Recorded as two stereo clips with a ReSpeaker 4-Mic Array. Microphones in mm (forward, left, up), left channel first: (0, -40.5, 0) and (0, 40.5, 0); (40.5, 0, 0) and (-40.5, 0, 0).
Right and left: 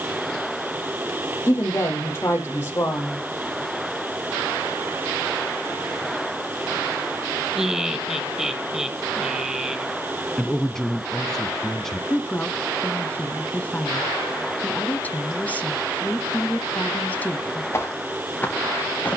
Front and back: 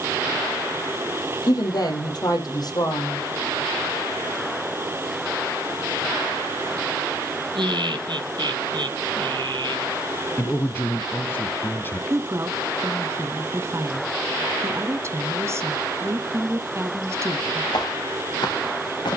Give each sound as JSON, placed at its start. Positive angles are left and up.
{"t": 1.5, "sound": "a woman speaking", "azimuth_deg": -35, "distance_m": 5.5}
{"t": 7.5, "sound": "laughter", "azimuth_deg": 170, "distance_m": 5.5}
{"t": 10.4, "sound": "a man speaking", "azimuth_deg": -10, "distance_m": 1.1}
{"t": 12.1, "sound": "a woman speaking", "azimuth_deg": -150, "distance_m": 2.0}
{"t": 17.7, "sound": "footsteps", "azimuth_deg": -35, "distance_m": 4.5}